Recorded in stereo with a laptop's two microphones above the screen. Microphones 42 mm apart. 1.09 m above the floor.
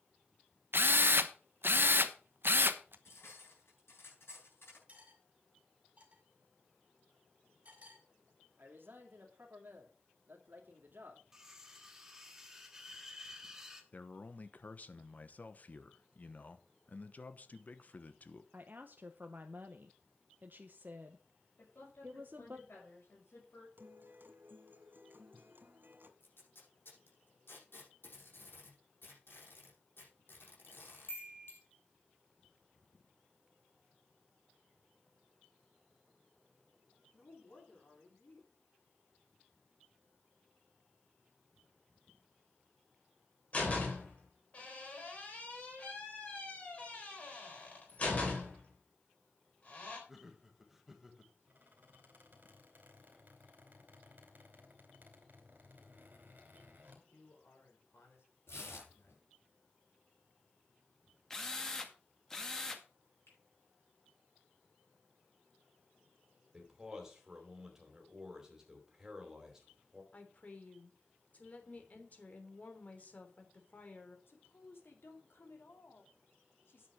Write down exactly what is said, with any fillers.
I resigned in a proper manner, not liking the job. There are only Carson and myself here, you know, and the job's too big for the two of us. I asked her for my money, and she said, I fluffed up its splendid feathers and said for... No wonder, R E D. You are an honest man. They paused for a moment on their oars as though paralyzed. I pray you to let me enter and warm myself at the fire. Suppose they don't come at all. She's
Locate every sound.
0.7 s a drill: 60° right (ahead or behind), 1.0 m
3.0 s cutlery clinking: 85° left, 7.5 m
4.9 s cutlery clinking: 35° right (ahead or behind), 2 m
8.6 s a man speaking: 60° right (ahead or behind), 2.5 m
11.3 s cutlery clinking: 10° right (ahead or behind), 1.2 m
13.9 s a man speaking: 40° left (ahead or behind), 0.9 m
18.5 s a woman speaking: 50° right (ahead or behind), 0.9 m
21.6 s a woman speaking: 80° left, 6 m
23.8 s a guitar: 55° right (ahead or behind), 1.8 m
26.2 s tape being pulled: 65° left (ahead or behind), 6.5 m
31.1 s a chime: 85° left, 4.5 m
37.1 s a woman speaking: 90° left, 7.5 m
43.5 s a door slam: 35° left (ahead or behind), 4 m
50.1 s laughter: 5° right (ahead or behind), 1.4 m
51.5 s a squeak: 50° right (ahead or behind), 2.5 m
57.1 s a man speaking: 85° left, 5 m
58.5 s tearing paper: 80° left, 6 m
61.3 s a drill: 10° left (ahead or behind), 2.0 m
63.3 s a finger snap: 80° left, 7 m
66.5 s a man speaking: 15° right (ahead or behind), 2.5 m
70.1 s a woman speaking: 40° left (ahead or behind), 3 m
74.3 s a woman speaking: 70° left (ahead or behind), 3 m